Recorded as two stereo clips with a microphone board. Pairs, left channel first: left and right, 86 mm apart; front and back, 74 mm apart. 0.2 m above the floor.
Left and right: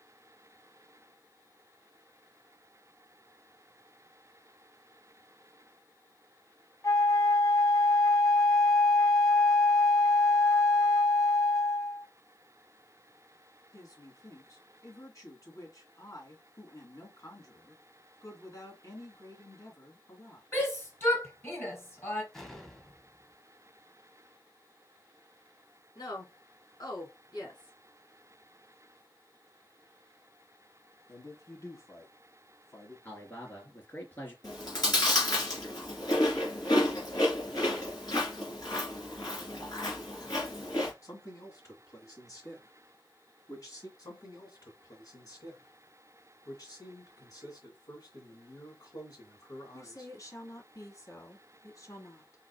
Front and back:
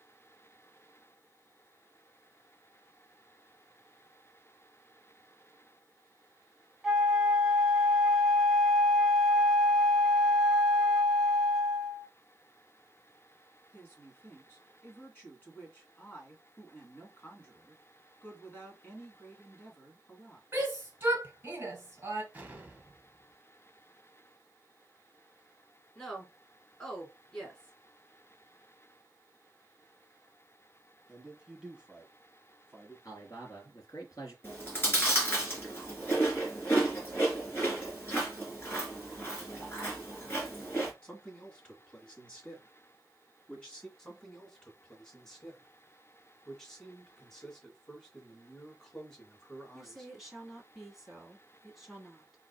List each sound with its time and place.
6.8 s a flute: 100° left, 1.0 m
13.7 s a woman speaking: 55° left, 2.5 m
20.5 s a shout: 140° left, 1.9 m
22.3 s an explosion: 170° left, 1.0 m
25.9 s a woman speaking: 80° left, 2.5 m
31.1 s a man speaking: 110° left, 1.2 m
33.0 s a man speaking: 30° left, 3 m
34.4 s chewing: 60° left, 2 m
41.0 s a man speaking: 70° left, 2.5 m
44.0 s a man speaking: 80° left, 2.5 m
49.7 s a woman speaking: 100° left, 1.5 m